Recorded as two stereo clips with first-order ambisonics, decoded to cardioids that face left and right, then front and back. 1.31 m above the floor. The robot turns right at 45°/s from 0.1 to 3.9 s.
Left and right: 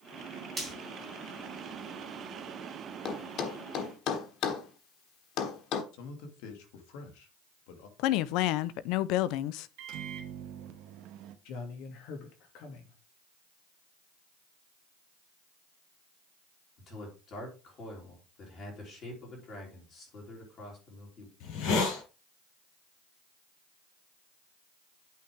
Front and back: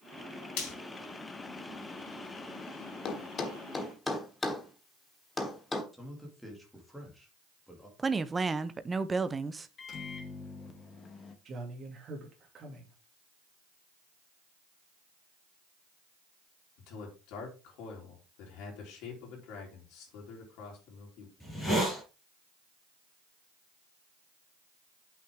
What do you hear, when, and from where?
0.6 s frying: 20° right, 3 m; by 0.7 s 10° right, 3 m
3.0 s a thud: 35° left, 1.2 m; by 5.8 s 75° left, 1.2 m
5.9 s a man speaking: 90° left, 2 m
8.0 s a woman speaking: 105° left, 0.6 m
9.8 s a microwave: 65° right, 1.0 m
11.4 s a man speaking: 120° left, 2.5 m
16.8 s a man speaking: 30° left, 3 m
21.4 s a hiss: 85° left, 4.5 m